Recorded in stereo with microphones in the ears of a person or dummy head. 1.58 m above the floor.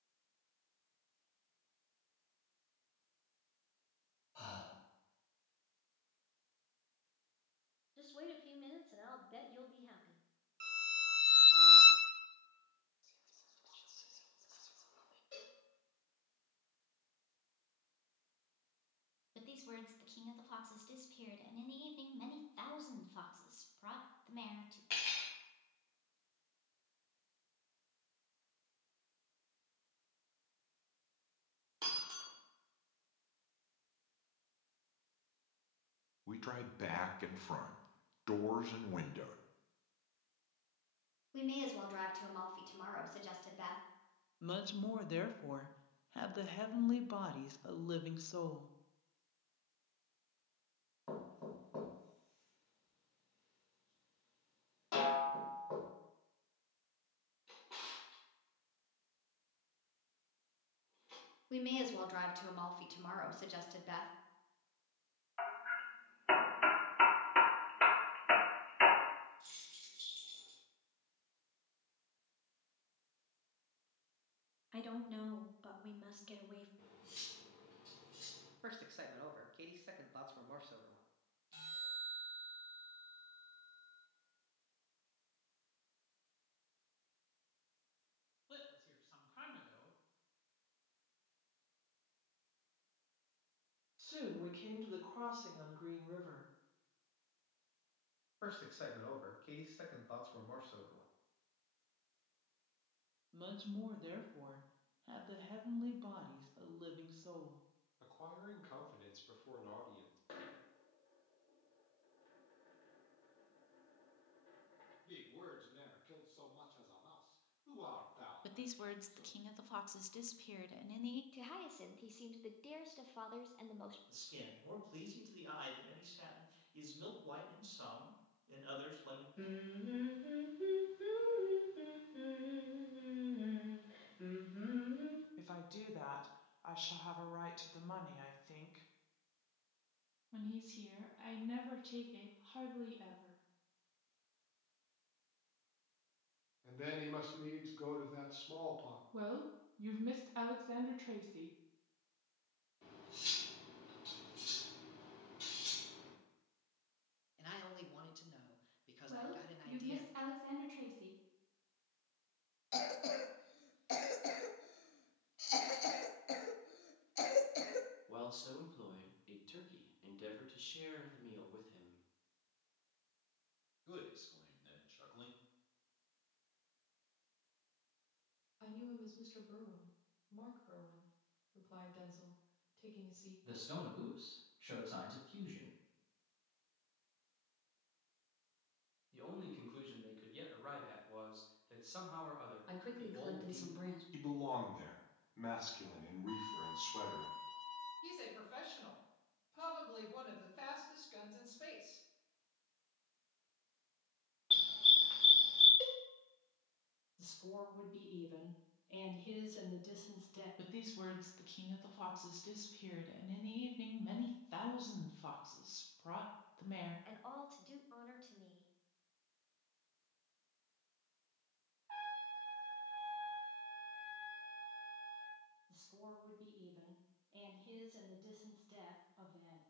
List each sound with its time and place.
4.3 s breathing: 20° left (ahead or behind), 2 m
8.0 s a woman speaking: centre (ahead or behind), 0.7 m
10.6 s a violin: 55° right (ahead or behind), 1.0 m
13.0 s whispering: 75° left (ahead or behind), 0.6 m
15.3 s a cowbell: 20° left (ahead or behind), 1.7 m
19.4 s a woman speaking: 50° left (ahead or behind), 1.0 m
24.9 s cutlery clinking: 40° left (ahead or behind), 0.9 m
31.8 s breaking glass: 20° right (ahead or behind), 1.0 m
36.3 s a man speaking: 50° left (ahead or behind), 0.6 m
41.3 s a woman speaking: 85° left, 1.1 m
44.4 s a woman speaking: 80° left, 0.5 m
51.1 s knocking: 5° left (ahead or behind), 1.8 m
54.9 s a snare drum: 70° left (ahead or behind), 1.3 m
57.5 s a drawer: centre (ahead or behind), 1.3 m
61.5 s a woman speaking: 60° left (ahead or behind), 0.8 m
65.4 s hammering: 5° left (ahead or behind), 0.9 m
69.4 s keys jangling: 45° right (ahead or behind), 1.0 m
74.7 s a woman speaking: 5° right (ahead or behind), 0.8 m
76.8 s cutlery clinking: 40° left (ahead or behind), 1.0 m
78.6 s a man speaking: 50° right (ahead or behind), 0.6 m
81.5 s a bell: 20° right (ahead or behind), 1.2 m
88.5 s a woman speaking: 25° left (ahead or behind), 1.6 m
94.0 s a woman speaking: 15° right (ahead or behind), 1.1 m
98.4 s a man speaking: 55° left (ahead or behind), 1.4 m
103.3 s a woman speaking: 25° right (ahead or behind), 0.6 m
108.0 s a man speaking: 85° left, 1.4 m
110.3 s a dropped coin: 35° left (ahead or behind), 1.7 m
115.0 s a man speaking: 30° left (ahead or behind), 2 m
118.4 s a woman speaking: 75° left (ahead or behind), 0.5 m
121.3 s a woman speaking: 5° left (ahead or behind), 0.6 m
124.1 s a man speaking: 85° right, 1.1 m
129.4 s singing: 10° left (ahead or behind), 1.8 m
135.4 s a woman speaking: 65° left (ahead or behind), 0.9 m
140.3 s a woman speaking: centre (ahead or behind), 0.8 m
146.6 s a man speaking: 10° left (ahead or behind), 1.5 m
149.1 s a woman speaking: 75° right (ahead or behind), 0.5 m
152.8 s cutlery clinking: 30° left (ahead or behind), 2 m
157.4 s a man speaking: 45° left (ahead or behind), 0.8 m
159.1 s a woman speaking: 70° right (ahead or behind), 0.6 m
162.7 s a cough: 60° left (ahead or behind), 0.8 m
168.1 s a man speaking: 70° left (ahead or behind), 1.5 m
173.9 s a man speaking: 70° left (ahead or behind), 1.6 m
178.6 s a woman speaking: 40° left (ahead or behind), 1.5 m
183.4 s a man speaking: 30° right (ahead or behind), 1.3 m
189.1 s a man speaking: 5° right (ahead or behind), 1.4 m
192.7 s a woman speaking: 25° left (ahead or behind), 2.5 m
194.1 s a man speaking: 25° left (ahead or behind), 1.9 m
196.3 s a violin: 45° left (ahead or behind), 1.9 m
198.0 s a woman speaking: 25° left (ahead or behind), 2.5 m
204.5 s a dog barking: centre (ahead or behind), 1.3 m
205.8 s a cowbell: 10° left (ahead or behind), 0.8 m
207.2 s a woman speaking: 85° left, 1.9 m
210.6 s a woman speaking: 60° left (ahead or behind), 0.6 m
217.1 s a woman speaking: centre (ahead or behind), 0.7 m
221.9 s a trumpet: 50° right (ahead or behind), 1.6 m
225.7 s a woman speaking: 20° right (ahead or behind), 0.6 m